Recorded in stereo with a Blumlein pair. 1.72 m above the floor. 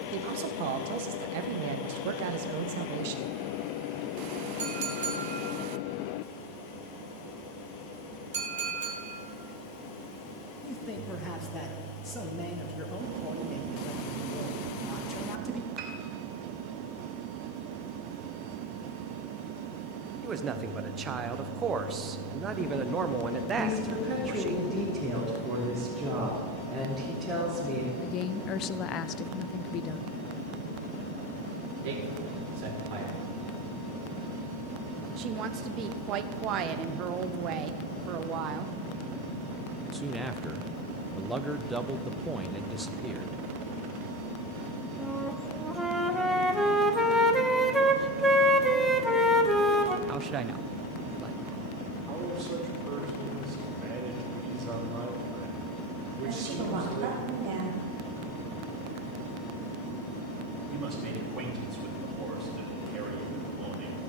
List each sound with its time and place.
0.1 s a man speaking: 55° right, 1.4 m
4.6 s a clink: 65° right, 3 m
10.6 s a man speaking: 20° left, 2.5 m
15.8 s a piano: 20° right, 5 m
20.2 s a man speaking: 20° right, 1.1 m
23.6 s a woman speaking: 15° right, 3.5 m
28.0 s a woman speaking: 35° left, 0.5 m
31.8 s a man speaking: 50° right, 4 m
35.2 s a woman speaking: 35° right, 0.9 m
39.9 s a man speaking: straight ahead, 0.7 m
45.0 s a flute: straight ahead, 1.0 m
50.1 s a man speaking: 25° right, 0.8 m
52.1 s a man speaking: 30° right, 4 m
56.2 s a woman speaking: 40° right, 3.5 m
60.7 s a man speaking: 10° right, 4 m